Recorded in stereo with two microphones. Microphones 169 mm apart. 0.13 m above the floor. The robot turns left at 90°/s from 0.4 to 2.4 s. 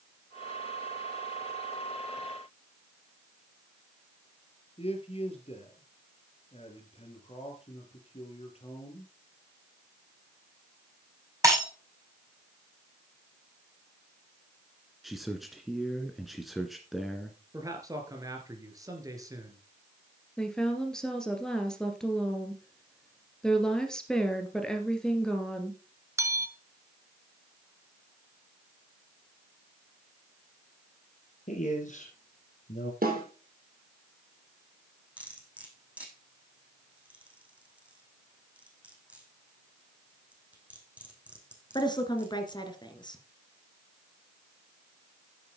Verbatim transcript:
If he is dead, added Pencroft in a peculiar tone. She searched here and she searched there. Perhaps I'll come after you some day soon. They found themselves at last left alone, their lives spared, but everything gone. He is. No. Let us look on the bright side of things.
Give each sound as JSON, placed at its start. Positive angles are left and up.
{"t": 4.8, "sound": "a man speaking", "side_deg": 40, "distance_m": 3.5}
{"t": 11.4, "sound": "breaking glass", "side_deg": -20, "distance_m": 6.0}
{"t": 15.0, "sound": "a man speaking", "side_deg": 0, "distance_m": 1.6}
{"t": 17.5, "sound": "a man speaking", "side_deg": -20, "distance_m": 3.0}
{"t": 20.4, "sound": "a woman speaking", "side_deg": 5, "distance_m": 2.0}
{"t": 26.2, "sound": "a bell", "side_deg": -20, "distance_m": 1.0}
{"t": 31.5, "sound": "a man speaking", "side_deg": 55, "distance_m": 3.5}
{"t": 33.0, "sound": "a snare drum", "side_deg": -65, "distance_m": 6.0}
{"t": 35.2, "sound": "cutlery clinking", "side_deg": -10, "distance_m": 4.0}
{"t": 41.8, "sound": "a woman speaking", "side_deg": 30, "distance_m": 2.5}